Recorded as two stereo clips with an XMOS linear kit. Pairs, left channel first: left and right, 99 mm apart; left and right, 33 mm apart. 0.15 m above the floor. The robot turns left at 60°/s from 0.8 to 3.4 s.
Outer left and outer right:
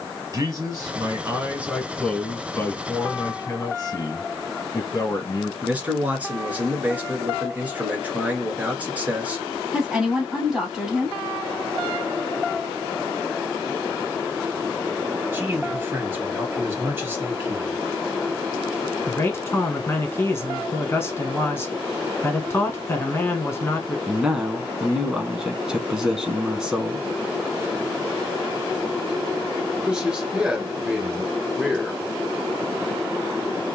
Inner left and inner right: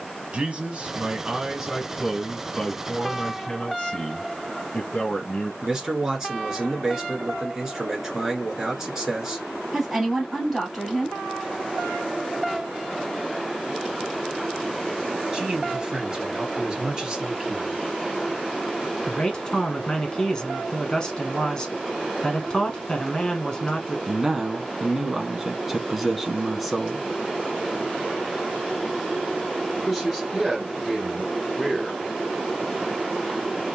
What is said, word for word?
Jesus, my eyes I close, thy form I cannot see, if thou art near to... Mister Watson was in the basement with an instrument trying without success. Has anyone undoctored him? She and her friends will help you as much as they can. The great charm of Manichaeism to Augustine was that it taught that a man was not... And now, a new object took possession of my soul. It was his head being weird.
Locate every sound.
0.3 s a man speaking: 115° right, 1.5 m; by 5.5 s 90° left, 1.5 m
5.6 s a man speaking: 15° right (ahead or behind), 2 m
9.7 s a woman speaking: 10° right (ahead or behind), 2.5 m
15.3 s a man speaking: 20° right (ahead or behind), 2.5 m
19.1 s a man speaking: 25° left (ahead or behind), 1.1 m
24.1 s a man speaking: 5° right (ahead or behind), 1.0 m
29.8 s a man speaking: 5° right (ahead or behind), 1.4 m